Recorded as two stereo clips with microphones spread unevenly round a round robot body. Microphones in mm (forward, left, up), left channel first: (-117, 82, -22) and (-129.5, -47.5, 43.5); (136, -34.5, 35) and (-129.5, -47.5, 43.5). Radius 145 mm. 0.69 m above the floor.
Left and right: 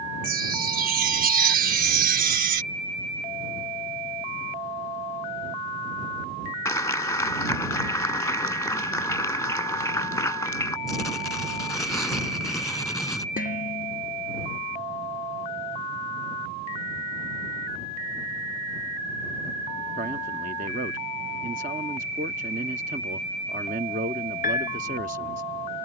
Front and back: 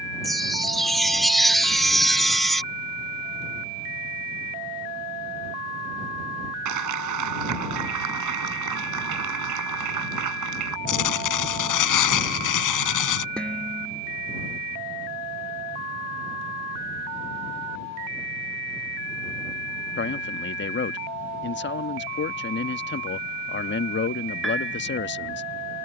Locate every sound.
0.2 s a chime: 85° right
6.7 s a clap: 155° left
10.9 s tearing paper: 5° right
13.4 s dishes clattering: 90° left
20.0 s a man speaking: 35° right
24.4 s a piano: 95° left